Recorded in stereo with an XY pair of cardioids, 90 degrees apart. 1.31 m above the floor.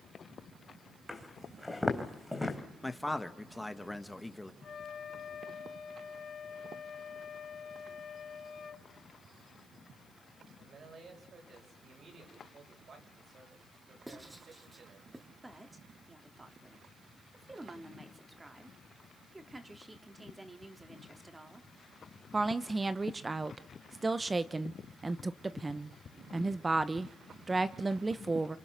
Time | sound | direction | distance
1.1 | footsteps | 10° left | 4.5 m
2.8 | a man speaking | 10° left | 1.8 m
4.6 | a flute | 60° left | 2.5 m
10.6 | a man speaking | 50° right | 7.5 m
14.1 | writing | 10° right | 3.5 m
15.4 | a woman speaking | 15° right | 3.5 m
22.3 | a woman speaking | 25° right | 0.8 m